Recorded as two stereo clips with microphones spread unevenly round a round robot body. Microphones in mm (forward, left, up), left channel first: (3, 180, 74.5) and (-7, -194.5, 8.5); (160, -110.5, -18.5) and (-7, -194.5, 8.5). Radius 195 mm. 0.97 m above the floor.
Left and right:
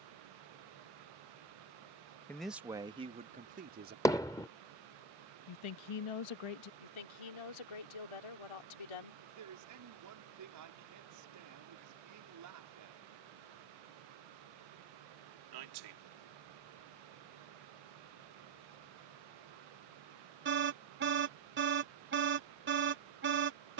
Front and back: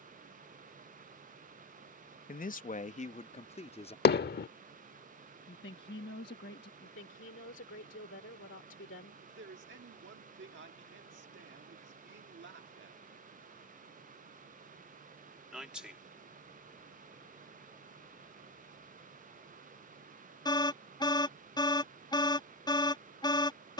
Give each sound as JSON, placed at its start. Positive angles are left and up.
{"t": 2.3, "sound": "a man speaking", "azimuth_deg": 0}
{"t": 4.0, "sound": "hammering", "azimuth_deg": 20}
{"t": 5.5, "sound": "a woman speaking", "azimuth_deg": 75}
{"t": 6.8, "sound": "a woman speaking", "azimuth_deg": 75}
{"t": 9.2, "sound": "a man speaking", "azimuth_deg": -135}
{"t": 15.5, "sound": "a man speaking", "azimuth_deg": -65}
{"t": 20.4, "sound": "an alarm", "azimuth_deg": -35}